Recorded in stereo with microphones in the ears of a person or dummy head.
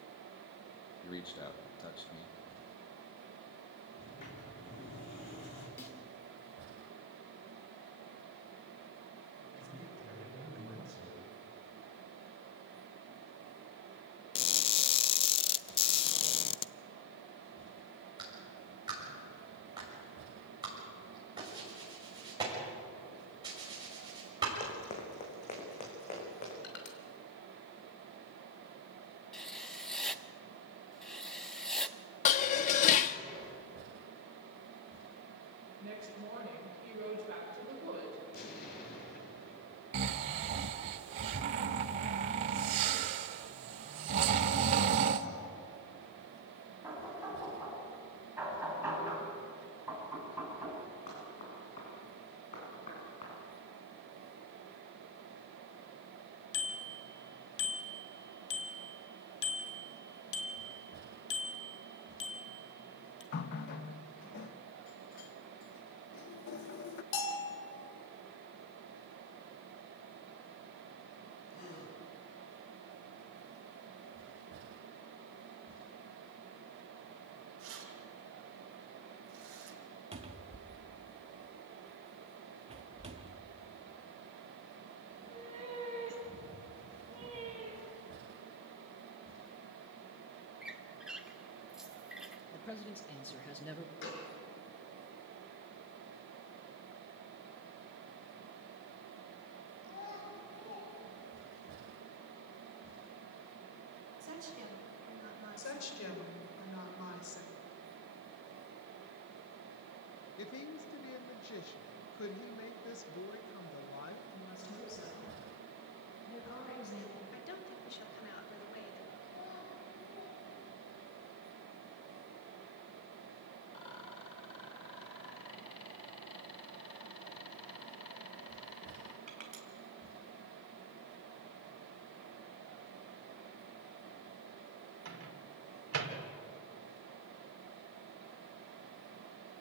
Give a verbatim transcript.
He reached out and touched me. Next morning, he rode back to the wood. The president's answer has never... Such gem are not my Such gem are not my son. If he was to be a magician, could he make this boy come to life? You must hope so. No comment. I don't think we shall come out with a way that...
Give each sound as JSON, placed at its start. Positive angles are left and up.
{"t": 1.0, "sound": "a man speaking", "side_deg": 20, "distance_m": 1.6}
{"t": 4.0, "sound": "a sliding door", "side_deg": 40, "distance_m": 3.5}
{"t": 5.8, "sound": "a snare drum", "side_deg": 10, "distance_m": 2.5}
{"t": 9.5, "sound": "a man speaking", "side_deg": -65, "distance_m": 7.5}
{"t": 14.3, "sound": "crushing", "side_deg": 30, "distance_m": 0.6}
{"t": 18.2, "sound": "a clap", "side_deg": -25, "distance_m": 6.5}
{"t": 24.6, "sound": "running footsteps", "side_deg": 35, "distance_m": 4.5}
{"t": 26.6, "sound": "crushing", "side_deg": 70, "distance_m": 3.0}
{"t": 29.3, "sound": "writing", "side_deg": 0, "distance_m": 1.3}
{"t": 32.2, "sound": "dishes clattering", "side_deg": 45, "distance_m": 1.2}
{"t": 35.8, "sound": "a woman speaking", "side_deg": -50, "distance_m": 4.5}
{"t": 38.3, "sound": "an explosion", "side_deg": 55, "distance_m": 5.0}
{"t": 39.9, "sound": "snoring", "side_deg": -35, "distance_m": 1.1}
{"t": 46.8, "sound": "knocking", "side_deg": -15, "distance_m": 8.5}
{"t": 51.1, "sound": "knocking", "side_deg": 35, "distance_m": 9.5}
{"t": 56.5, "sound": "a bicycle bell", "side_deg": 70, "distance_m": 2.5}
{"t": 63.3, "sound": "a running tap", "side_deg": 55, "distance_m": 0.9}
{"t": 67.1, "sound": "a bell", "side_deg": 70, "distance_m": 4.5}
{"t": 71.5, "sound": "a gasp", "side_deg": 50, "distance_m": 5.0}
{"t": 77.6, "sound": "keys jangling", "side_deg": -70, "distance_m": 4.5}
{"t": 80.1, "sound": "a cupboard door", "side_deg": -30, "distance_m": 1.4}
{"t": 85.1, "sound": "a cat meowing", "side_deg": -35, "distance_m": 7.5}
{"t": 90.6, "sound": "a squeak", "side_deg": 0, "distance_m": 1.6}
{"t": 92.5, "sound": "a man speaking", "side_deg": 10, "distance_m": 1.3}
{"t": 94.0, "sound": "a gunshot", "side_deg": 70, "distance_m": 6.0}
{"t": 99.8, "sound": "a child speaking", "side_deg": 50, "distance_m": 6.5}
{"t": 104.2, "sound": "a woman speaking", "side_deg": -45, "distance_m": 6.0}
{"t": 105.6, "sound": "a woman speaking", "side_deg": 85, "distance_m": 4.5}
{"t": 110.4, "sound": "a woman speaking", "side_deg": 70, "distance_m": 1.2}
{"t": 114.3, "sound": "a woman speaking", "side_deg": 60, "distance_m": 7.5}
{"t": 117.3, "sound": "a woman speaking", "side_deg": 60, "distance_m": 4.0}
{"t": 119.2, "sound": "a child speaking", "side_deg": 75, "distance_m": 5.0}
{"t": 123.7, "sound": "a rattle", "side_deg": 30, "distance_m": 3.5}
{"t": 129.3, "sound": "crushing", "side_deg": -40, "distance_m": 3.0}
{"t": 135.1, "sound": "a microwave", "side_deg": -85, "distance_m": 3.0}